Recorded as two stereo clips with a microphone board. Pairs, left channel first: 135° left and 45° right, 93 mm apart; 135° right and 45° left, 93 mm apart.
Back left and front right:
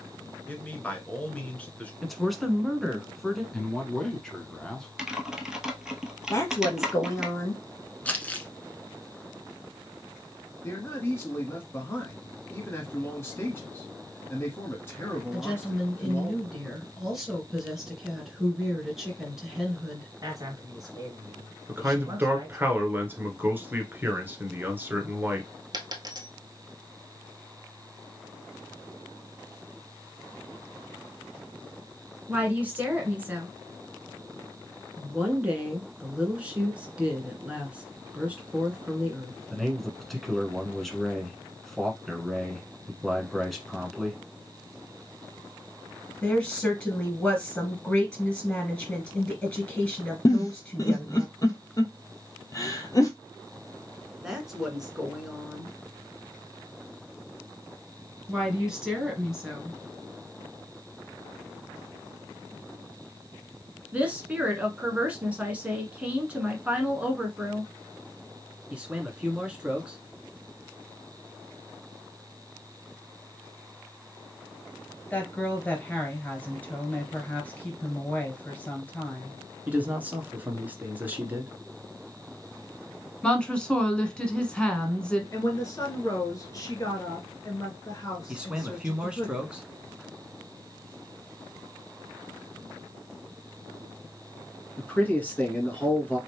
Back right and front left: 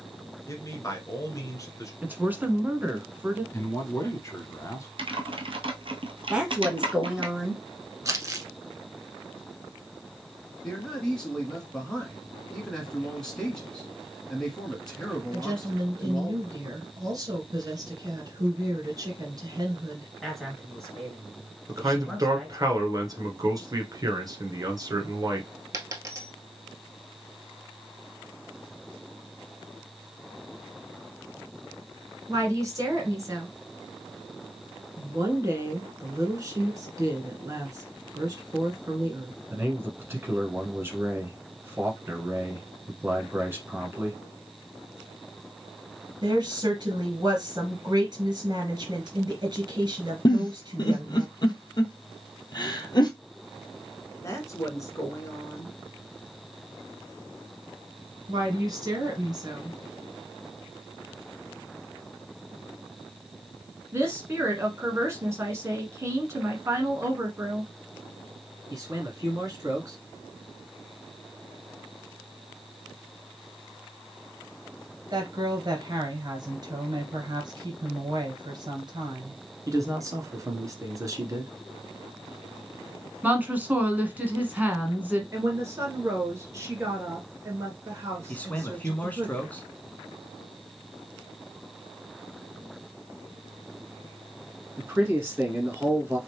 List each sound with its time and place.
0.5 s a man speaking: 160° right, 1.4 m
2.0 s a woman speaking: 50° left, 1.1 m
3.5 s a man speaking: 145° right, 1.2 m
5.0 s typing on a keyboard: 40° left, 1.0 m
6.3 s a woman speaking: 115° left, 1.3 m
8.1 s crumpling: 75° left, 0.9 m
10.6 s a man speaking: 155° left, 1.1 m
15.3 s a woman speaking: 40° left, 2 m
20.2 s a man speaking: 50° right, 2 m
21.7 s a man speaking: 15° left, 1.7 m
25.7 s a dropped coin: 10° right, 1.1 m
32.3 s a woman speaking: 15° left, 2 m
35.0 s a woman speaking: 25° left, 2.0 m
39.5 s a man speaking: 50° left, 1.1 m
46.2 s a woman speaking: 60° left, 2.5 m
50.2 s a giggle: 175° right, 1.0 m
54.2 s a woman speaking: 125° right, 1.6 m
58.3 s a woman speaking: 35° left, 2 m
63.9 s a woman speaking: 20° left, 1.2 m
68.7 s a man speaking: 30° left, 1.7 m
75.1 s a woman speaking: 65° left, 2.5 m
79.7 s a man speaking: 20° left, 1.5 m
83.2 s a woman speaking: 75° left, 1.1 m
85.3 s a woman speaking: 95° left, 1.9 m
88.3 s a man speaking: 105° right, 1.1 m
94.8 s a man speaking: 80° left, 1.9 m